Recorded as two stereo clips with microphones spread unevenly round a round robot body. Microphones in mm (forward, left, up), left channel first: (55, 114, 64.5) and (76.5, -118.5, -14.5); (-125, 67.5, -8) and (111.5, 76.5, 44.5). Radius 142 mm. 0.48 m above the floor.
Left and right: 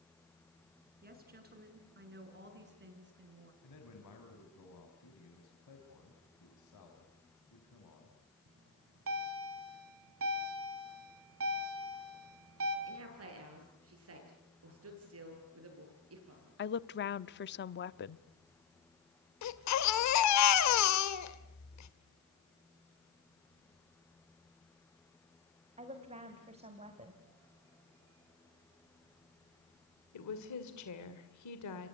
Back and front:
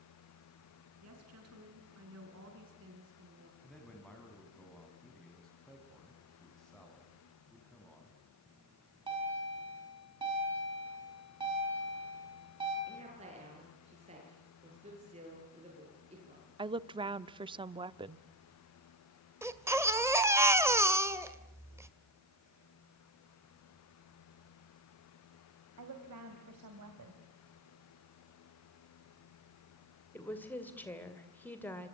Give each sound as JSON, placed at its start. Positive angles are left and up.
{"t": 1.0, "sound": "a woman speaking", "azimuth_deg": -40, "distance_m": 6.5}
{"t": 3.6, "sound": "a man speaking", "azimuth_deg": 100, "distance_m": 4.0}
{"t": 8.5, "sound": "a bell", "azimuth_deg": -75, "distance_m": 5.0}
{"t": 12.9, "sound": "a woman speaking", "azimuth_deg": -70, "distance_m": 9.0}
{"t": 16.6, "sound": "a woman speaking", "azimuth_deg": 75, "distance_m": 0.7}
{"t": 19.4, "sound": "a baby crying", "azimuth_deg": 85, "distance_m": 1.9}
{"t": 25.8, "sound": "a woman speaking", "azimuth_deg": -30, "distance_m": 3.0}
{"t": 30.1, "sound": "a woman speaking", "azimuth_deg": 110, "distance_m": 2.5}